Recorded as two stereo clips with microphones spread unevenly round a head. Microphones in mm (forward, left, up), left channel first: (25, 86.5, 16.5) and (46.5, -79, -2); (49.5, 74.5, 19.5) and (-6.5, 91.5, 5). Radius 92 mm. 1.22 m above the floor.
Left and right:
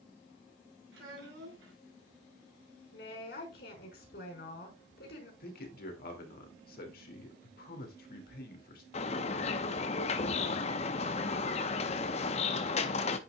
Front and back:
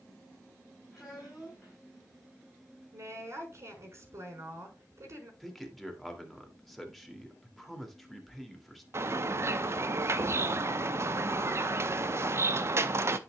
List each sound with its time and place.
0.9 s a child speaking: 110° right, 5 m
2.9 s a woman speaking: 135° left, 5 m
5.4 s a man speaking: 70° left, 2.5 m
8.9 s a bird: 125° left, 0.7 m